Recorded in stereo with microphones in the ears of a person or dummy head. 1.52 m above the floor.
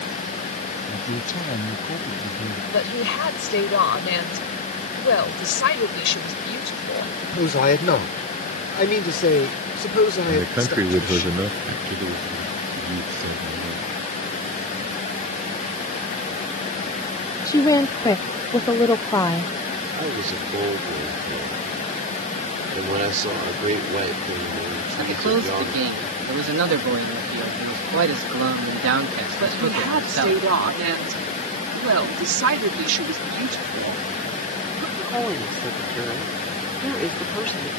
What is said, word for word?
At the time, the corporate was... But he had stayed on and, well, decidedly she was beautiful. Suppose I had not. I mean to say, suppose I had... The country which was enough to give us youth something. She ran quick, with a little cry. I was a bold little girl. And when I saw a great white thing... At the close of the game, there was another boy in the field who was quite as glum and downcast as Hooker himself. But he had stayed on, and, well, decidedly she was beautiful. What are you calling this little girl? Where is the person that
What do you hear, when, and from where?
0.9 s a man speaking: 45° left (ahead or behind)
2.7 s a woman speaking: 75° left (ahead or behind)
7.2 s a man speaking: 45° left (ahead or behind)
10.3 s a man speaking: 10° right (ahead or behind)
11.7 s a man speaking: 45° right (ahead or behind)
17.5 s a woman speaking: 25° left (ahead or behind)
19.9 s a man speaking: 40° right (ahead or behind)
25.0 s a man speaking: 75° right (ahead or behind)
29.4 s a woman speaking: 85° right
35.0 s a woman speaking: 5° left (ahead or behind)